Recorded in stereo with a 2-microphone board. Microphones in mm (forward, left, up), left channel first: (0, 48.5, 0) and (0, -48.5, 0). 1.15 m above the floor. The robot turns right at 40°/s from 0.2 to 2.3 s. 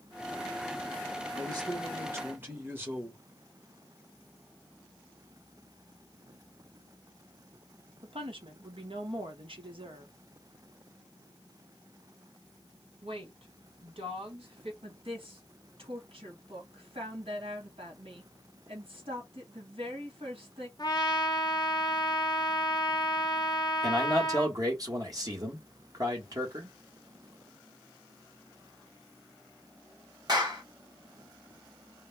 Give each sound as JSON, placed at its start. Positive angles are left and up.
{"t": 1.4, "sound": "a man speaking", "azimuth_deg": -65, "distance_m": 1.1}
{"t": 8.0, "sound": "a woman speaking", "side_deg": -65, "distance_m": 1.0}
{"t": 13.0, "sound": "a woman speaking", "side_deg": -80, "distance_m": 1.3}
{"t": 14.8, "sound": "a woman speaking", "side_deg": -70, "distance_m": 1.5}
{"t": 20.8, "sound": "a trumpet", "side_deg": 45, "distance_m": 0.6}
{"t": 23.8, "sound": "a man speaking", "side_deg": -40, "distance_m": 1.1}
{"t": 30.3, "sound": "a clap", "side_deg": -45, "distance_m": 1.2}